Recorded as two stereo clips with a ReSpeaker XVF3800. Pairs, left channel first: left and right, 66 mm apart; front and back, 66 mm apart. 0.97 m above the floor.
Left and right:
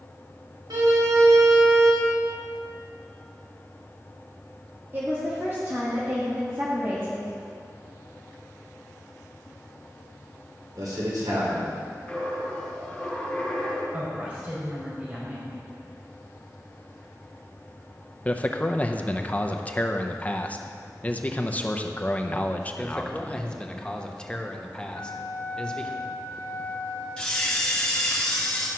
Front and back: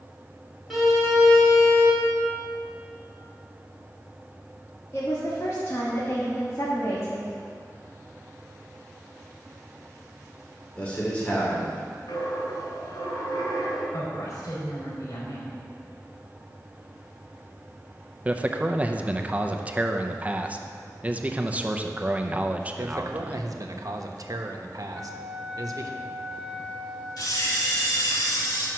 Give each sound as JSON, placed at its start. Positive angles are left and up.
{"t": 0.7, "sound": "a violin", "azimuth_deg": -95, "distance_m": 2.0}
{"t": 4.9, "sound": "a woman speaking", "azimuth_deg": -35, "distance_m": 1.8}
{"t": 10.8, "sound": "a man speaking", "azimuth_deg": -70, "distance_m": 2.5}
{"t": 12.1, "sound": "a dropped coin", "azimuth_deg": 15, "distance_m": 3.5}
{"t": 13.9, "sound": "a woman speaking", "azimuth_deg": -30, "distance_m": 4.5}
{"t": 18.2, "sound": "a man speaking", "azimuth_deg": 135, "distance_m": 0.7}
{"t": 22.8, "sound": "a man speaking", "azimuth_deg": 165, "distance_m": 1.0}
{"t": 24.9, "sound": "a flute", "azimuth_deg": 85, "distance_m": 1.4}
{"t": 27.2, "sound": "a camera shutter", "azimuth_deg": 10, "distance_m": 2.0}